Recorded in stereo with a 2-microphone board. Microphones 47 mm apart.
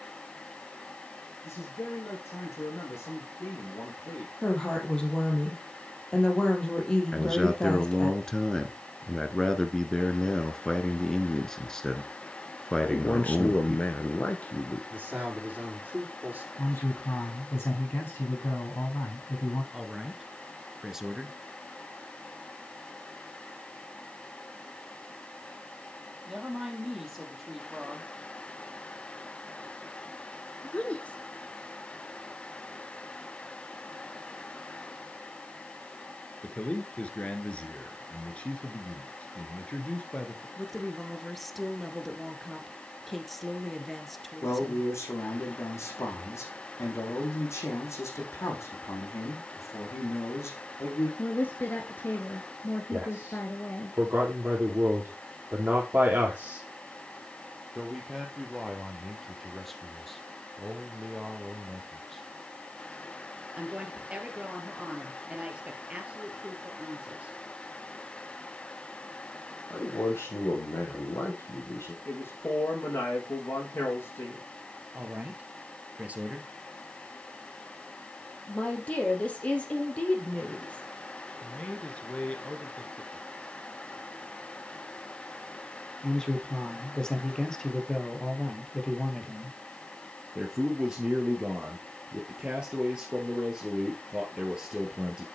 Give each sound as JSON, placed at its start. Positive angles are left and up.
{"t": 1.4, "sound": "a man speaking", "side_deg": 70, "distance_m": 5.0}
{"t": 4.4, "sound": "a woman speaking", "side_deg": 20, "distance_m": 2.5}
{"t": 7.1, "sound": "a man speaking", "side_deg": 10, "distance_m": 1.3}
{"t": 12.8, "sound": "a man speaking", "side_deg": 30, "distance_m": 1.3}
{"t": 14.9, "sound": "a man speaking", "side_deg": -30, "distance_m": 4.5}
{"t": 16.6, "sound": "a man speaking", "side_deg": 55, "distance_m": 6.0}
{"t": 19.7, "sound": "a man speaking", "side_deg": -10, "distance_m": 1.4}
{"t": 26.3, "sound": "a woman speaking", "side_deg": -10, "distance_m": 3.5}
{"t": 30.6, "sound": "a woman speaking", "side_deg": 25, "distance_m": 1.2}
{"t": 36.4, "sound": "a man speaking", "side_deg": 25, "distance_m": 1.7}
{"t": 40.6, "sound": "a woman speaking", "side_deg": 0, "distance_m": 1.5}
{"t": 44.4, "sound": "a man speaking", "side_deg": 75, "distance_m": 5.0}
{"t": 51.2, "sound": "a woman speaking", "side_deg": 40, "distance_m": 1.7}
{"t": 52.9, "sound": "a man speaking", "side_deg": -45, "distance_m": 3.5}
{"t": 57.8, "sound": "a man speaking", "side_deg": 5, "distance_m": 2.5}
{"t": 63.6, "sound": "a woman speaking", "side_deg": -25, "distance_m": 3.0}
{"t": 69.7, "sound": "a man speaking", "side_deg": 70, "distance_m": 4.5}
{"t": 72.0, "sound": "a man speaking", "side_deg": 55, "distance_m": 5.0}
{"t": 74.9, "sound": "a man speaking", "side_deg": -30, "distance_m": 2.0}
{"t": 78.5, "sound": "a woman speaking", "side_deg": 30, "distance_m": 3.0}
{"t": 81.4, "sound": "a man speaking", "side_deg": 30, "distance_m": 1.8}
{"t": 86.0, "sound": "a man speaking", "side_deg": 15, "distance_m": 2.0}
{"t": 90.3, "sound": "a man speaking", "side_deg": -15, "distance_m": 1.8}